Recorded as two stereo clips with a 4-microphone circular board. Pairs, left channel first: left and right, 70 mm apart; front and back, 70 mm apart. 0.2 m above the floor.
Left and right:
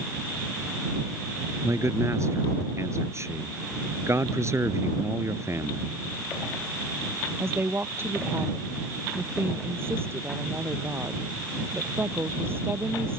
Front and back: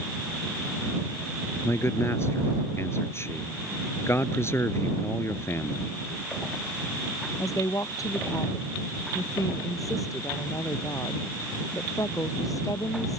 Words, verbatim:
"My good master," answered she, "God preserve you and all your family." As they walked to the cabin, the Queen insisted on another guard, but Freckles was stubbornly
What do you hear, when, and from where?
1.6 s a man speaking: 45° right
7.4 s a woman speaking: 35° right